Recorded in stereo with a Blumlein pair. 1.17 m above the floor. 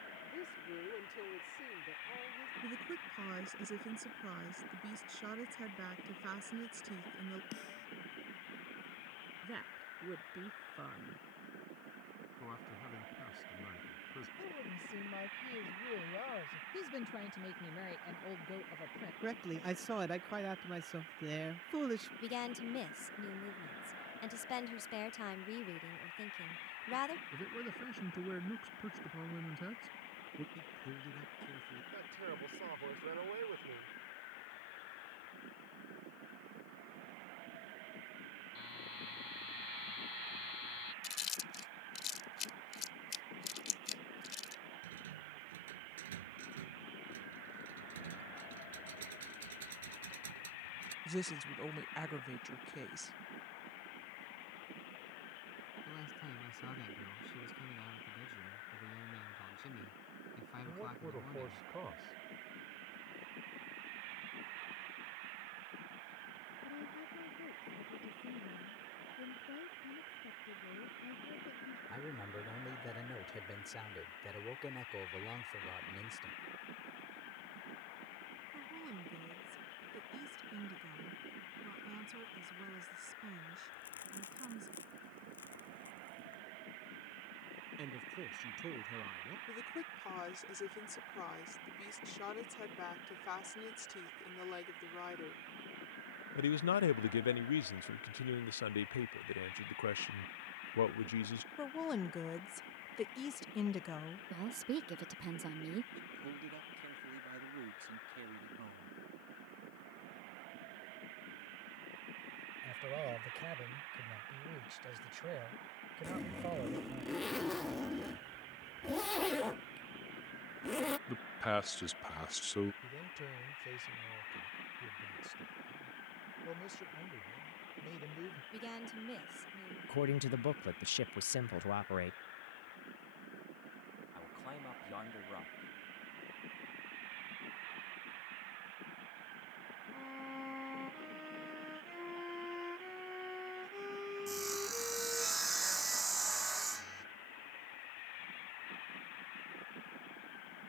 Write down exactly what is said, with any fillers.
This grew until it seemed that all his... With a quick pause, as if in surprise, the beast shot its head back to fasten its teeth in the... That would be fun. Or after having passed a night in prison. It wouldn't seem like he is really ours. He's been trying to make me marry an old goat of a prince. Correctly, I saw it. I cried out to myself, there, foolish. Began to miss new movements, and to spend her spare time rereading or thinking. Rather... If it were the fashion to wear nooks perched upon women's heads, would he pulled it up carefully? That terrible sawhorse ran away with me. Resistance would only aggravate your case. The last time I saw that girl, she was coming out of the bedroom with a young man called Jimmy at five o'clock in the morning. What would a horse cost? But I had my hopes ever to see him, when quite unexpectedly I heard that he... I remembered only that a note had been sounded that awoke an echo of a long-forgotten instinct. The woolen goods, the East Indigo, will answer as well as the Spanish, and comes... And of course you told her I what? With a quick pause, as if in surprise, the beast shot its head back to fasten its teeth in the leg of the rider. But he was not able to give any reasons for continuing the Sunday paper that answered the question, what would Jesus... For woolen goods, the East Indigo... Well, speak if it depends on me. He pulled it up carefully by the roots and carried it home. After all, the cabin could not be reached, as the trail could not be followed at night. The past is past, so... He then turned, facing Walker, who had been stopped, while Mister Underwood made a movement. Began to miss. According to the booklet, the ship was simple to operate. I will climb up yonder rock.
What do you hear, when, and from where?
0.2 s a woman speaking: 45° left
2.6 s a woman speaking: 30° right
7.5 s a snare drum: 40° left
9.4 s a woman speaking: 20° right
12.4 s a man speaking: 20° left
14.4 s a woman speaking: 50° left
16.7 s a woman speaking: 30° left
19.2 s a man speaking: 15° right
22.2 s a woman speaking: 40° left
27.3 s a man speaking: straight ahead
30.6 s a man speaking: 35° left
31.9 s a man speaking: 65° right
38.5 s a buzzer: 45° left
41.0 s chewing: 30° left
44.8 s a rattle: 60° right
51.0 s a woman speaking: straight ahead
55.9 s a man speaking: 35° left
60.6 s a man speaking: 10° right
66.6 s a woman speaking: 55° left
71.9 s a man speaking: 10° left
78.5 s a woman speaking: 30° right
83.7 s a crack: 70° left
87.8 s a man speaking: 30° right
89.5 s a woman speaking: 35° left
96.3 s a man speaking: 65° left
101.6 s a woman speaking: 20° left
104.3 s a woman speaking: 35° right
106.0 s a man speaking: 60° right
112.6 s a man speaking: 35° right
116.0 s a zipper: 10° left
121.1 s a man speaking: 5° left
122.8 s a man speaking: 30° left
128.5 s a woman speaking: 5° right
129.9 s a man speaking: 60° left
134.1 s a man speaking: 35° left
139.9 s a violin: 15° left
144.3 s sawing: 10° right